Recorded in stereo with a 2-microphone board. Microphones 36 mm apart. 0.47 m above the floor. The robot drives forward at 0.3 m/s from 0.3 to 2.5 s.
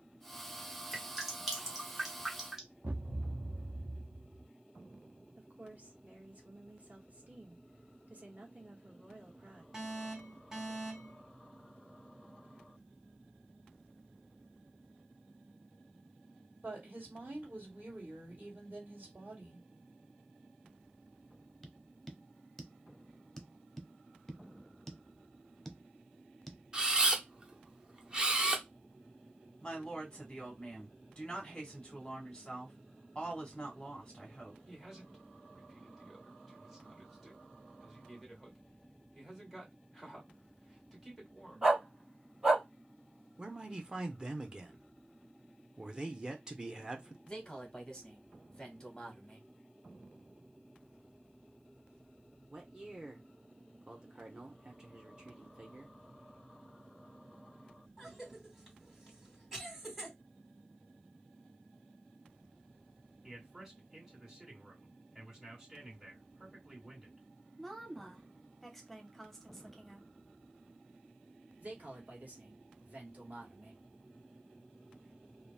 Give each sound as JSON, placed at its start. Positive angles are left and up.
{"t": 0.9, "sound": "dripping", "side_deg": -10, "distance_m": 1.3}
{"t": 2.8, "sound": "a thud", "side_deg": -70, "distance_m": 1.2}
{"t": 5.4, "sound": "a woman speaking", "side_deg": -45, "distance_m": 1.4}
{"t": 9.7, "sound": "an alarm", "side_deg": -15, "distance_m": 2.5}
{"t": 16.6, "sound": "a woman speaking", "side_deg": -60, "distance_m": 2.0}
{"t": 21.6, "sound": "tapping", "side_deg": 10, "distance_m": 0.6}
{"t": 26.7, "sound": "a camera shutter", "side_deg": -25, "distance_m": 0.6}
{"t": 29.6, "sound": "a woman speaking", "side_deg": 25, "distance_m": 1.9}
{"t": 34.7, "sound": "a man speaking", "side_deg": -5, "distance_m": 1.8}
{"t": 41.6, "sound": "a dog barking", "side_deg": -20, "distance_m": 2.5}
{"t": 43.4, "sound": "a man speaking", "side_deg": -20, "distance_m": 0.7}
{"t": 47.3, "sound": "a man speaking", "side_deg": 25, "distance_m": 1.3}
{"t": 52.5, "sound": "a man speaking", "side_deg": -20, "distance_m": 0.7}
{"t": 58.0, "sound": "a cough", "side_deg": -5, "distance_m": 2.5}
{"t": 63.2, "sound": "a man speaking", "side_deg": -5, "distance_m": 2.0}
{"t": 67.6, "sound": "a woman speaking", "side_deg": 5, "distance_m": 0.8}
{"t": 71.6, "sound": "a man speaking", "side_deg": -50, "distance_m": 1.4}